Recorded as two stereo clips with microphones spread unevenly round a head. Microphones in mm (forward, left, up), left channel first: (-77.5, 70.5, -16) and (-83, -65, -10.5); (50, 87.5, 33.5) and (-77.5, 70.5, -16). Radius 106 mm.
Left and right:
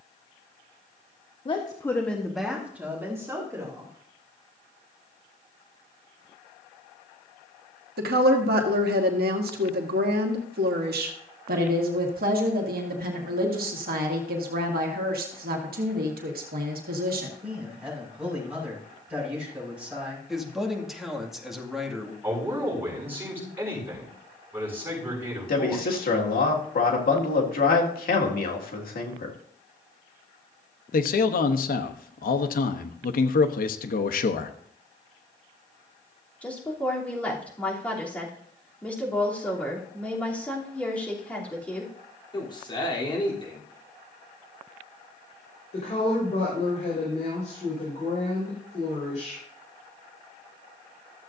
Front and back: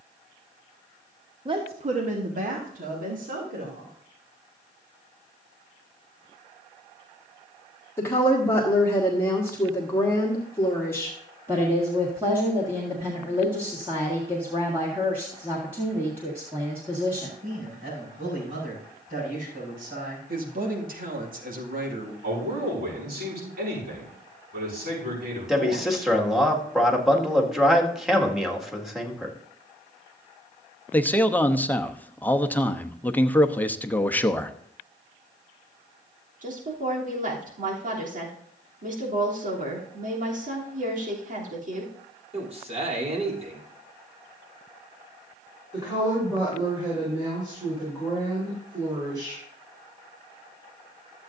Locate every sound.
1.4 s a woman speaking: 140° left, 1.1 m; by 3.9 s 160° right, 3 m
8.0 s a woman speaking: 75° right, 1.2 m
11.5 s a woman speaking: 95° right, 1.6 m
17.4 s a man speaking: 175° right, 5.5 m
20.3 s a man speaking: straight behind, 2 m
22.2 s a man speaking: 170° right, 6 m
25.5 s a man speaking: 95° left, 2 m
30.9 s a man speaking: 90° left, 0.8 m
36.4 s a woman speaking: 170° left, 3 m
42.3 s a man speaking: 145° left, 3.5 m
45.7 s a woman speaking: 125° left, 4.5 m